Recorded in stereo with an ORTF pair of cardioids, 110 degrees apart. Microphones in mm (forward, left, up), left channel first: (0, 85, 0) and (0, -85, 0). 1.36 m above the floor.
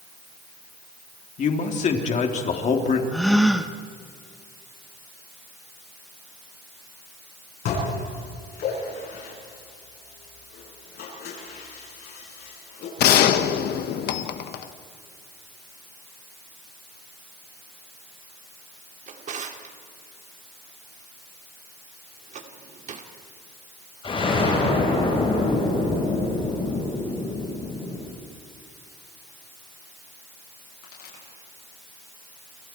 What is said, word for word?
You mustn't judge the whole per-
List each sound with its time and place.
1.4 s a man speaking: 45° left, 3 m
3.1 s a gasp: straight ahead, 1.3 m
7.7 s dishes clattering: 65° left, 9 m
13.0 s a gunshot: 70° left, 1.4 m
19.1 s a drawer: 45° right, 2 m
24.0 s an explosion: 30° left, 9.5 m
30.8 s a pop: 70° left, 9.5 m